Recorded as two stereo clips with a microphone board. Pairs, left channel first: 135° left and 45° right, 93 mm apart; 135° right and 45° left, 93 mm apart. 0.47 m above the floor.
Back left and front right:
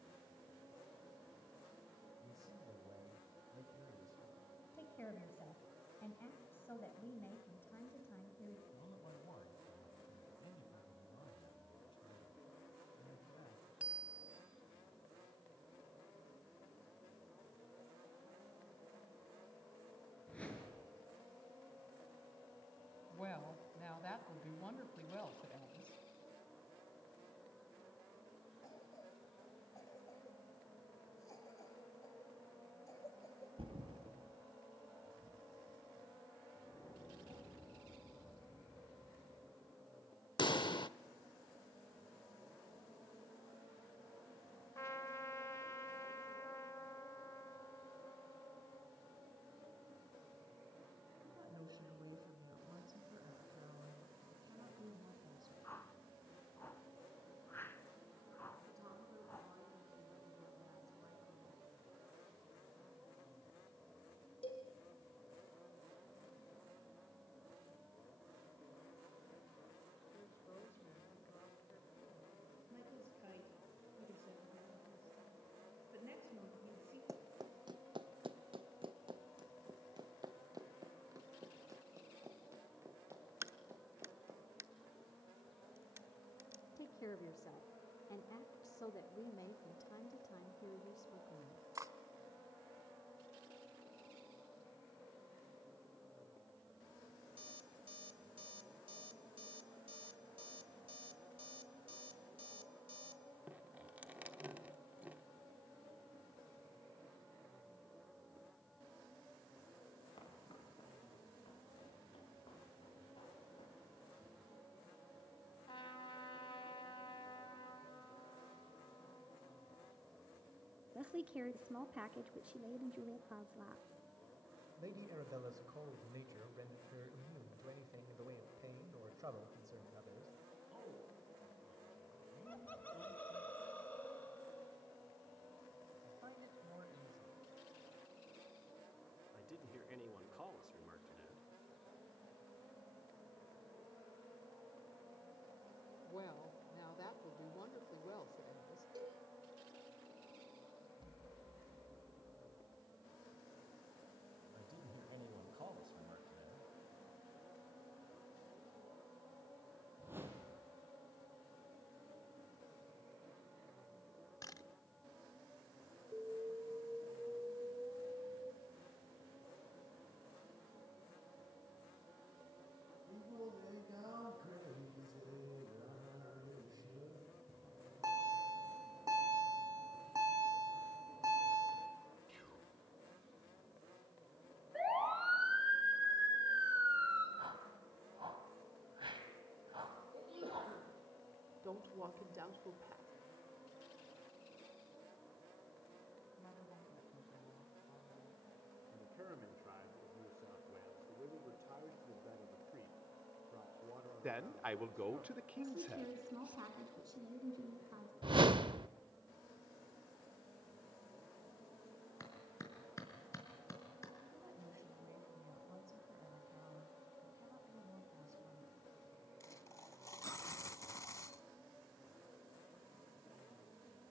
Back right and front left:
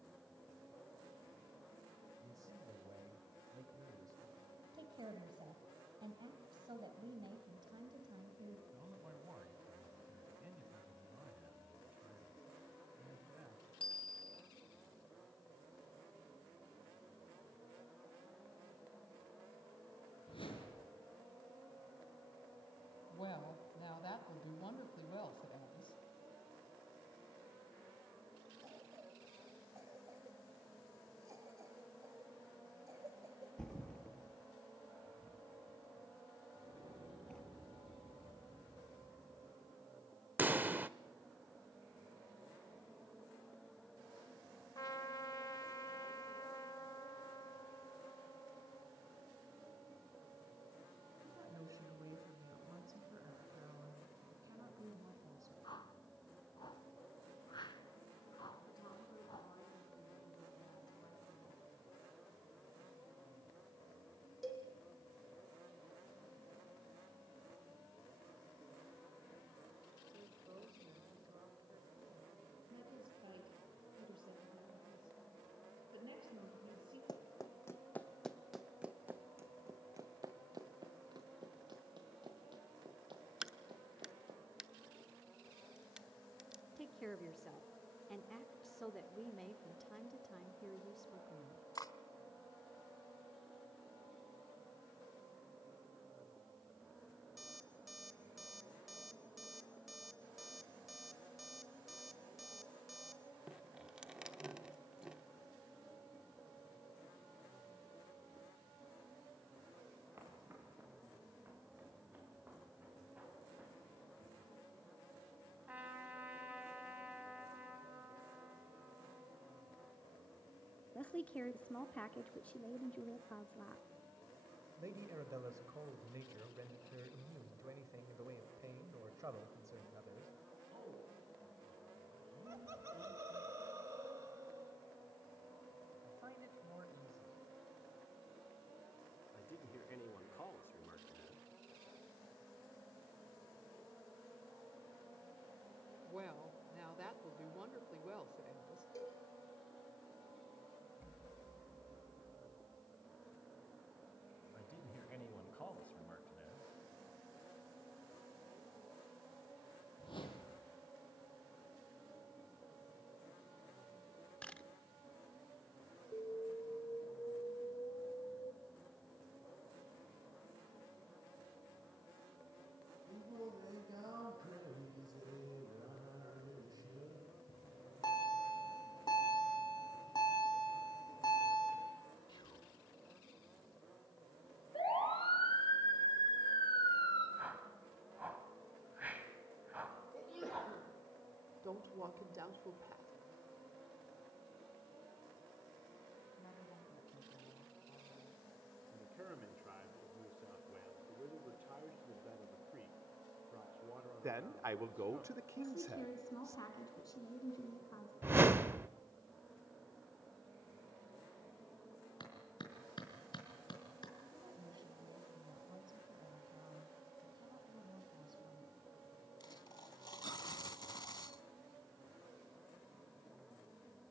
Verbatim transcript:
In a similar way, make moves. Take care of yourself and act so that we may from time to time hear you. Moment by one, anything you do not have. And after that, well, now that will be wonderfully well put Alice. Away from you at once and forever, Caroline. It cannot be more false. My kiss tight, Peter said to me. The next moment we'd see. Take care of yourself and act so that we may from time to time hear you spoken of. Leslie carried a small package which she laid in Juliet Cloud's lap. Lady Arabella's cold nature rendered her immune to anything in the way of pain or trouble concerning others. Oh! I find it more easy. I didn't hear anyone call us, remarked Ned. Well, now that will do wonderfully well, said Alice. I didn't hear anyone call us, remarked Ned. People think I'm crazy, but I'm not really sure. Don't walk a doubtful path. Mother won't let me go. Oh. In the Karamin tribe of New South Wales, the wizard retires to the bed of a creek, drops water on Then the I will go to the king's head. She carried a small package which she laid in Juliet Cloud's lap. Put that notion away from you at once and forever, Caroline. It cannot be a more false one.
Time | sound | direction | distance
2.2 | a man speaking | straight ahead | 2 m
4.7 | a woman speaking | 70° left | 2.5 m
8.7 | a man speaking | 115° left | 2.5 m
13.8 | a bicycle bell | 120° right | 2.5 m
20.3 | a whoosh | 150° right | 4.5 m
23.1 | a woman speaking | 150° right | 2.5 m
28.6 | a cough | 90° left | 2.0 m
33.6 | a thud | 55° right | 4.5 m
36.6 | an explosion | 85° left | 7.5 m
40.4 | a pop | 115° left | 0.7 m
44.8 | a trumpet | 175° right | 1.6 m
51.2 | a woman speaking | 5° right | 5.5 m
55.6 | a whoosh | 160° right | 0.8 m
58.7 | a woman speaking | 95° right | 5.5 m
64.4 | a cowbell | 135° left | 5 m
70.1 | a woman speaking | 75° left | 2.5 m
72.7 | a woman speaking | 20° left | 9 m
77.1 | running footsteps | 95° right | 1.5 m
83.4 | a crack | 30° right | 0.7 m
86.8 | a woman speaking | 140° left | 1.1 m
91.8 | cutlery clinking | 90° right | 0.9 m
97.4 | an alarm clock | 45° right | 1.3 m
103.5 | dripping | 15° right | 1.1 m
110.1 | footsteps | 105° left | 8 m
115.7 | a trumpet | 120° left | 3.5 m
121.0 | a woman speaking | 95° right | 0.8 m
124.8 | a man speaking | 5° right | 2 m
130.7 | a man speaking | 35° left | 4.5 m
132.4 | laughter | 75° left | 1.1 m
136.0 | a man speaking | 5° right | 2.5 m
139.3 | a man speaking | 115° right | 1.1 m
146.1 | a woman speaking | 120° left | 1.5 m
148.9 | a cowbell | 85° right | 5.5 m
151.0 | an explosion | 20° right | 1.5 m
154.5 | a man speaking | 60° right | 2 m
160.0 | a whoosh | 110° right | 3 m
164.4 | a camera shutter | 155° left | 0.5 m
166.1 | an alarm | 110° right | 2.5 m
173.1 | singing | 5° left | 6.5 m
177.5 | a bell | 95° right | 5.5 m
182.3 | whispering | 135° right | 1.5 m
184.7 | a siren | 130° right | 6 m
187.4 | a whoosh | 25° right | 2.5 m
190.1 | a sneeze | 45° right | 9 m
191.6 | a woman speaking | 5° left | 1.7 m
196.4 | a woman speaking | 160° right | 4 m
198.9 | a man speaking | 20° right | 1.4 m
204.2 | a man speaking | 20° left | 0.9 m
205.6 | a woman speaking | 90° right | 5 m
208.2 | a whoosh | 20° right | 0.5 m
212.2 | a clap | 170° right | 4.5 m
214.3 | a woman speaking | 10° left | 4.5 m
219.4 | a dropped coin | 170° right | 0.7 m